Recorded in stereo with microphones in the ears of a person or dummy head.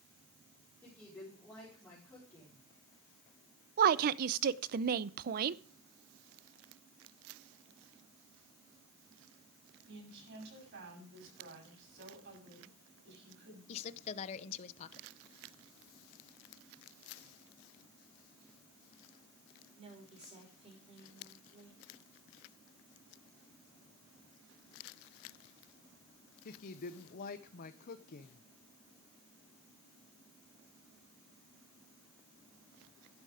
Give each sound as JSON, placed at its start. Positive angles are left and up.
{"t": 0.8, "sound": "a woman speaking", "side_deg": 15, "distance_m": 4.5}
{"t": 3.8, "sound": "a woman speaking", "side_deg": -50, "distance_m": 0.7}
{"t": 9.9, "sound": "a woman speaking", "side_deg": -65, "distance_m": 7.5}
{"t": 13.7, "sound": "a woman speaking", "side_deg": 35, "distance_m": 0.8}
{"t": 19.8, "sound": "a woman speaking", "side_deg": -30, "distance_m": 5.5}
{"t": 26.4, "sound": "a woman speaking", "side_deg": 50, "distance_m": 0.8}